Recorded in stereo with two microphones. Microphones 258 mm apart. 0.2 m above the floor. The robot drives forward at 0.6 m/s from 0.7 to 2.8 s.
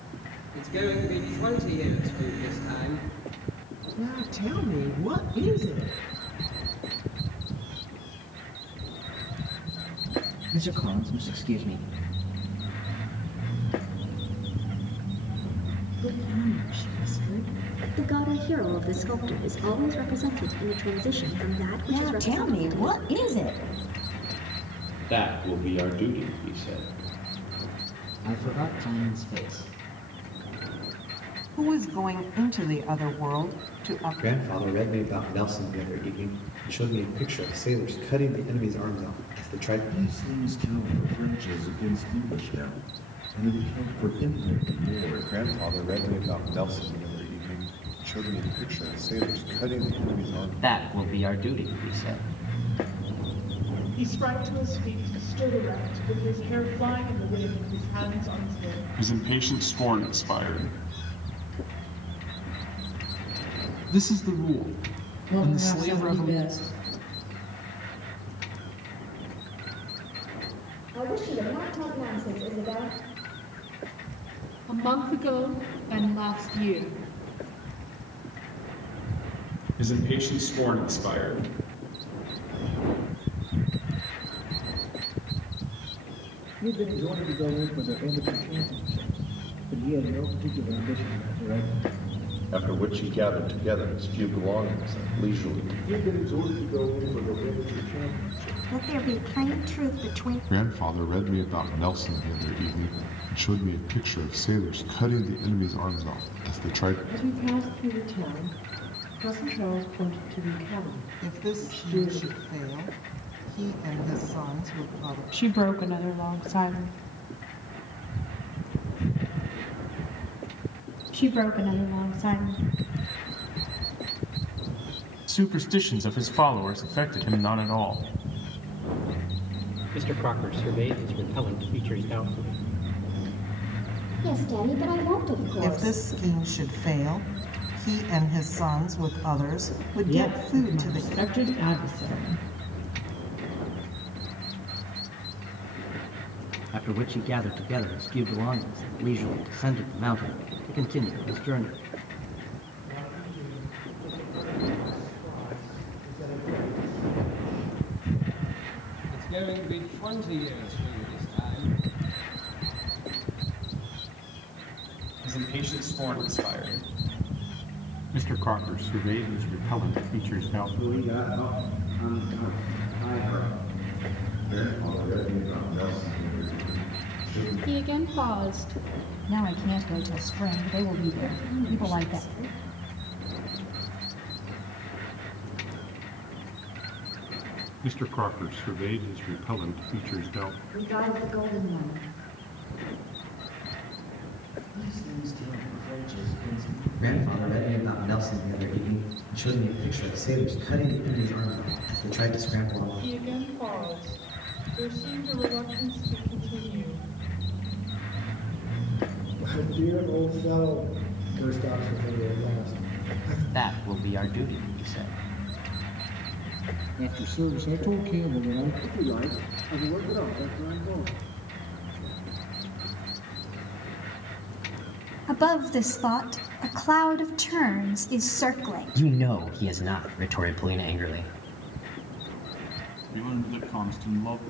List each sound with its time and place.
0.5 s a man speaking: 55° left (ahead or behind), 8 m; by 3.1 s 65° left (ahead or behind), 7 m
4.0 s a woman speaking: 15° right (ahead or behind), 2.5 m
10.5 s a man speaking: 35° right (ahead or behind), 1.9 m
16.0 s a woman speaking: 50° left (ahead or behind), 2.5 m
18.0 s a woman speaking: 45° right (ahead or behind), 2.5 m
21.9 s a woman speaking: 20° left (ahead or behind), 1.1 m
25.1 s a man speaking: 30° left (ahead or behind), 5 m
28.2 s a man speaking: 15° left (ahead or behind), 2 m
31.6 s a woman speaking: 5° right (ahead or behind), 1.1 m
34.2 s a man speaking: 30° left (ahead or behind), 5 m
39.9 s a man speaking: 75° left (ahead or behind), 7.5 m
45.3 s a man speaking: 10° right (ahead or behind), 4 m
50.6 s a man speaking: 10° left (ahead or behind), 1.7 m
54.0 s a woman speaking: 65° left (ahead or behind), 5.5 m
59.0 s a man speaking: 20° left (ahead or behind), 1.3 m
63.9 s a man speaking: 15° left (ahead or behind), 1.1 m
65.3 s a woman speaking: 55° left (ahead or behind), 4.5 m
70.9 s a woman speaking: centre (ahead or behind), 9.5 m
74.7 s a woman speaking: 25° left (ahead or behind), 4 m
79.8 s a man speaking: 60° left (ahead or behind), 6.5 m
86.6 s a man speaking: 5° right (ahead or behind), 3 m
92.5 s a man speaking: centre (ahead or behind), 5.5 m
95.9 s a man speaking: 25° left (ahead or behind), 8 m
98.7 s a woman speaking: centre (ahead or behind), 1.4 m
100.5 s a man speaking: 20° left (ahead or behind), 1.1 m
107.1 s a woman speaking: 35° left (ahead or behind), 3.5 m
111.2 s a woman speaking: 15° right (ahead or behind), 1.8 m
115.3 s a woman speaking: 20° left (ahead or behind), 1.0 m
121.1 s a woman speaking: 30° left (ahead or behind), 1.3 m
125.3 s a man speaking: 15° left (ahead or behind), 1.0 m
129.9 s a man speaking: centre (ahead or behind), 4 m
134.2 s a woman speaking: 20° left (ahead or behind), 6.5 m
135.6 s a woman speaking: 10° right (ahead or behind), 1.2 m
140.1 s a woman speaking: 30° left (ahead or behind), 1.9 m
146.7 s a man speaking: 5° left (ahead or behind), 1.3 m
152.9 s a man speaking: 45° left (ahead or behind), 7.5 m
159.1 s a man speaking: 20° left (ahead or behind), 1.5 m
165.2 s a man speaking: 5° right (ahead or behind), 5.5 m
168.1 s a man speaking: 10° left (ahead or behind), 1.5 m
170.8 s a man speaking: 60° left (ahead or behind), 6 m
174.5 s a man speaking: 65° left (ahead or behind), 8 m
177.7 s a woman speaking: 20° right (ahead or behind), 2.5 m
179.3 s a woman speaking: 15° left (ahead or behind), 1.3 m
181.2 s a woman speaking: 40° left (ahead or behind), 3.5 m
187.8 s a man speaking: 5° left (ahead or behind), 1.5 m
190.7 s a woman speaking: 60° left (ahead or behind), 5.5 m
194.7 s a man speaking: 15° left (ahead or behind), 9.5 m
197.0 s a man speaking: 65° left (ahead or behind), 10 m
203.0 s a woman speaking: centre (ahead or behind), 6 m
209.4 s a man speaking: 50° left (ahead or behind), 7.5 m
213.5 s a man speaking: 10° left (ahead or behind), 1.1 m
217.0 s a man speaking: 35° right (ahead or behind), 4 m
218.8 s a man speaking: 45° left (ahead or behind), 6 m
225.3 s a woman speaking: 15° left (ahead or behind), 1.0 m
228.9 s a man speaking: 10° left (ahead or behind), 1.0 m
233.1 s a man speaking: 25° left (ahead or behind), 1.5 m